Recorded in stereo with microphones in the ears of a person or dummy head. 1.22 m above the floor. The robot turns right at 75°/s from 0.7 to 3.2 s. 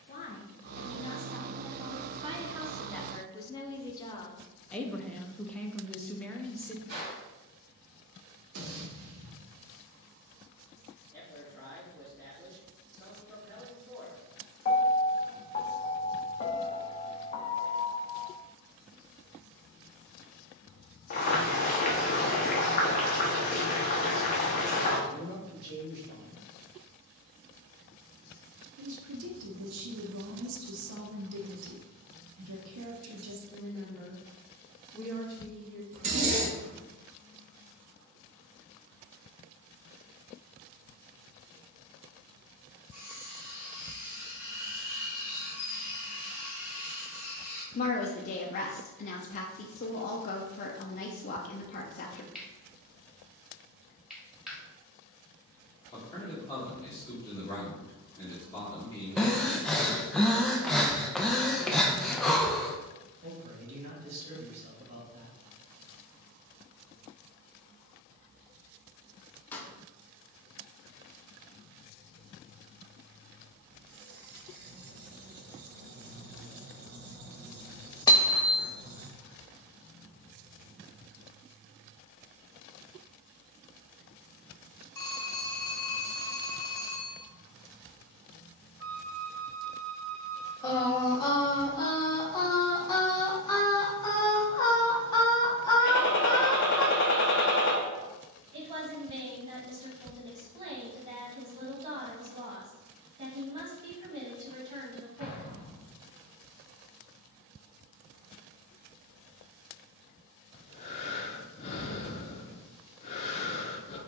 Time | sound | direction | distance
0.1 | a woman speaking | 120° left | 0.7 m
2.1 | a woman speaking | 50° right | 0.7 m
4.7 | a woman speaking | 10° left (ahead or behind) | 0.5 m
6.9 | a gunshot | 60° right (ahead or behind) | 2.0 m
8.6 | an explosion | 75° right (ahead or behind) | 0.8 m
11.1 | a man speaking | 15° right (ahead or behind) | 2.5 m
14.7 | a piano | 35° left (ahead or behind) | 0.7 m
21.1 | boiling | 45° left (ahead or behind) | 0.9 m
25.1 | a man speaking | 65° right (ahead or behind) | 1.7 m
28.8 | a woman speaking | 80° right | 0.8 m
33.5 | a woman speaking | 5° left (ahead or behind) | 2 m
35.9 | a zipper | 35° right (ahead or behind) | 0.7 m
42.9 | cutlery clinking | 5° right (ahead or behind) | 1.0 m
47.7 | a woman speaking | 40° left (ahead or behind) | 0.5 m
52.4 | cutlery clinking | centre (ahead or behind) | 1.3 m
55.9 | a man speaking | 25° left (ahead or behind) | 2.5 m
59.2 | breathing | 5° left (ahead or behind) | 0.5 m
63.2 | a man speaking | 45° right (ahead or behind) | 1.3 m
69.5 | a pop | 10° left (ahead or behind) | 0.6 m
73.7 | a squeak | 50° right (ahead or behind) | 0.5 m
78.1 | hammering | 20° left (ahead or behind) | 0.9 m
85.0 | a phone ringing | 20° left (ahead or behind) | 0.7 m
88.8 | a flute | 60° right (ahead or behind) | 0.8 m
90.6 | singing | 25° left (ahead or behind) | 1.7 m
95.8 | a gunshot | 55° left (ahead or behind) | 0.7 m
98.5 | a woman speaking | 20° right (ahead or behind) | 1.4 m
105.2 | an explosion | 45° left (ahead or behind) | 1.1 m
110.5 | breathing | 35° left (ahead or behind) | 0.6 m